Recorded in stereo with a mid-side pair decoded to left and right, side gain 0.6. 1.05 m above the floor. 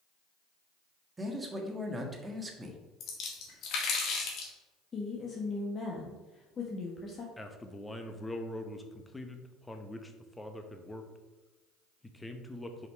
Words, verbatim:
That is what you are not to ask me. He is a new man with new perception. After the line of railroad was completed, upon which the father had worked, he came to La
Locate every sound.
1.2 s a man speaking: 20° right, 1.6 m
3.0 s a splash: 55° left, 1.8 m
4.9 s a woman speaking: 35° left, 1.4 m
7.4 s a man speaking: 10° left, 1.0 m